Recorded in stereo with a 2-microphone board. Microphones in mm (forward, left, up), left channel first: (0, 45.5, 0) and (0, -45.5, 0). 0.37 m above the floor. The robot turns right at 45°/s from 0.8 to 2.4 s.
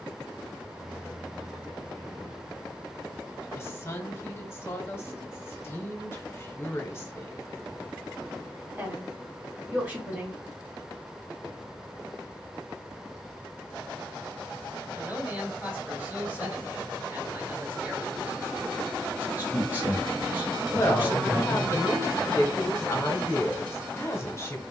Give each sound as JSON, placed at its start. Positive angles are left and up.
{"t": 3.5, "sound": "a woman speaking", "side_deg": 30, "distance_m": 1.0}
{"t": 8.8, "sound": "a woman speaking", "side_deg": -20, "distance_m": 2.5}
{"t": 14.9, "sound": "a man speaking", "side_deg": -20, "distance_m": 2.5}
{"t": 19.2, "sound": "a man speaking", "side_deg": -20, "distance_m": 1.6}
{"t": 20.7, "sound": "a woman speaking", "side_deg": 30, "distance_m": 0.9}